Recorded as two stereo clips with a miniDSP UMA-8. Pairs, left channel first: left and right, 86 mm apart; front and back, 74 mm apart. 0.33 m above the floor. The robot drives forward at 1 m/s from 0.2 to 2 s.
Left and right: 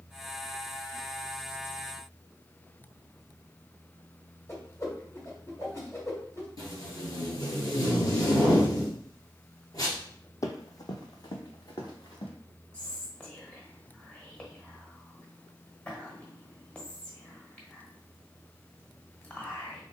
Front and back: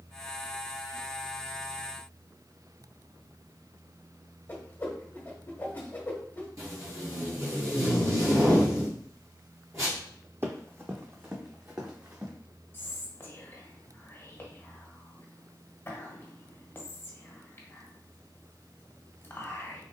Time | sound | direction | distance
4.5 | a whoosh | 55° left | 1.2 m
6.6 | tape being pulled | 135° left | 1.5 m
10.4 | running footsteps | 135° left | 0.6 m
12.7 | whispering | 25° left | 1.1 m